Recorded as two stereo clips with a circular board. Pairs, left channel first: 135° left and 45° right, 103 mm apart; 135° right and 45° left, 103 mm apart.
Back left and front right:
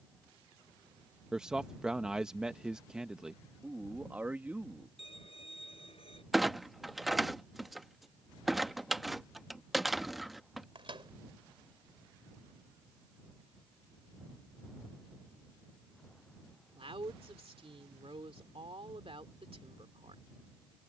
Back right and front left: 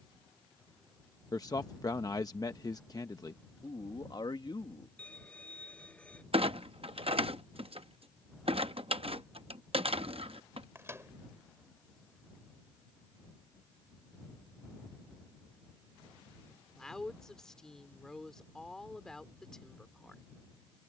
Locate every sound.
1.3 s a man speaking: 125° right
3.6 s a man speaking: 115° right
5.0 s a violin: 145° left
6.3 s a clunk: 45° left
10.8 s a microwave: 20° right
16.8 s a woman speaking: 50° right